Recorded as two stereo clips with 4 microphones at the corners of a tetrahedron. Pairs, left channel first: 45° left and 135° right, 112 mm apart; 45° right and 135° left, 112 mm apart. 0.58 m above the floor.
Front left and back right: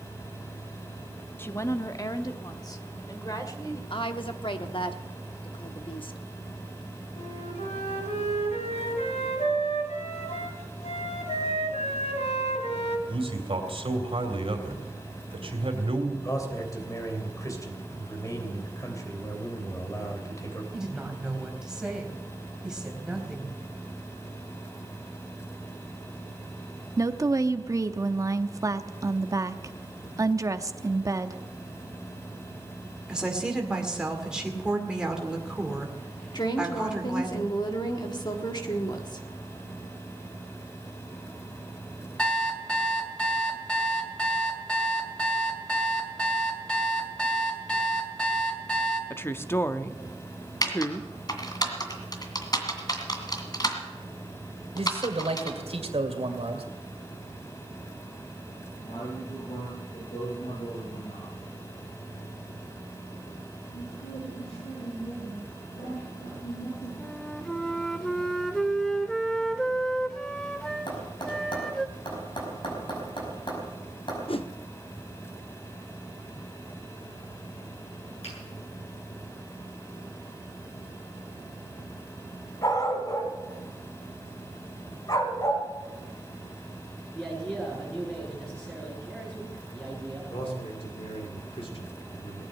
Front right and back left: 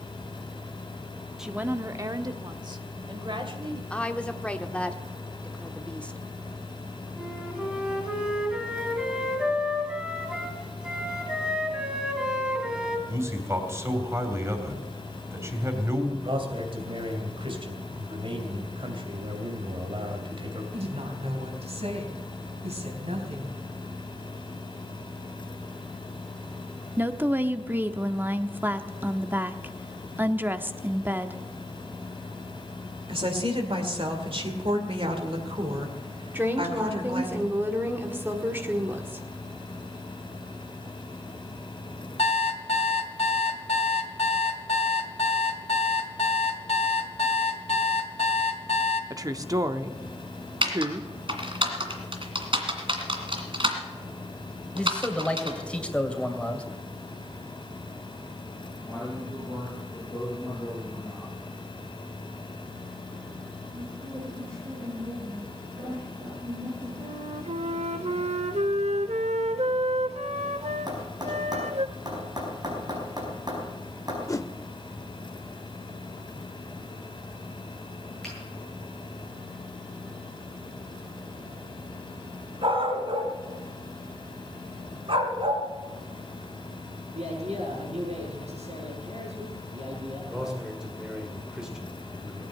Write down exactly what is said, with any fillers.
She went on her errand at once, and gradually... I was afraid of that, declared the beast. Lucy thought so highly of it that she had no prospect of marrying a Christian and remaining in the country where women were allowed to take her. He did not know what to say. He said nothing. Note the way you breathe when lying flat on the back, undressed in bed. As I seated myself and she poured me out a liqueur, strange droppings and glittering of silver streamlets. A true story. True. It is so delightful to teach those one loves. The idea, a new age necessarily carries with the idea of prospect of marrying a Christian.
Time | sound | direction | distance
1.4 | a woman speaking | 55° left | 0.6 m
3.9 | a woman speaking | 30° left | 1.0 m
7.2 | a flute | 55° left | 1.9 m
13.1 | a man speaking | 160° right | 2.5 m
16.2 | a man speaking | 105° left | 3 m
20.7 | a woman speaking | 140° left | 3.5 m
27.0 | a woman speaking | 165° right | 0.7 m
33.1 | a woman speaking | 145° left | 2.5 m
36.3 | a woman speaking | 70° left | 1.7 m
42.2 | an alarm clock | 35° right | 1.9 m
49.1 | a woman speaking | 105° left | 0.7 m
50.6 | typing on a keyboard | 95° left | 2 m
54.8 | a man speaking | 125° right | 2 m
58.8 | a man speaking | 20° left | 8.5 m
63.7 | a woman speaking | 50° left | 9 m
67.0 | a flute | 130° left | 0.6 m
70.9 | tapping | 85° left | 5 m
74.3 | a whoosh | 15° left | 0.5 m
78.2 | a finger snap | 40° left | 9.5 m
82.6 | a dog barking | 100° left | 2.5 m
87.1 | a man speaking | 130° left | 5 m
90.3 | a man speaking | 50° left | 2.5 m